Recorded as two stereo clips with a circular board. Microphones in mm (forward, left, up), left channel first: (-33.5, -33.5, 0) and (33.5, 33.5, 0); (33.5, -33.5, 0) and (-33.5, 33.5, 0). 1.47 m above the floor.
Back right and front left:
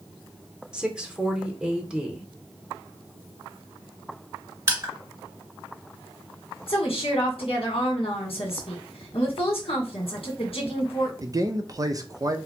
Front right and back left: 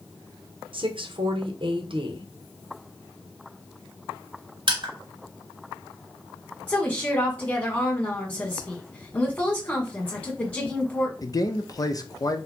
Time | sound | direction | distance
0.7 | a woman speaking | 125° left | 0.7 m
4.7 | crushing | 100° left | 2.5 m
6.7 | a woman speaking | 120° right | 1.5 m
11.2 | a man speaking | straight ahead | 0.5 m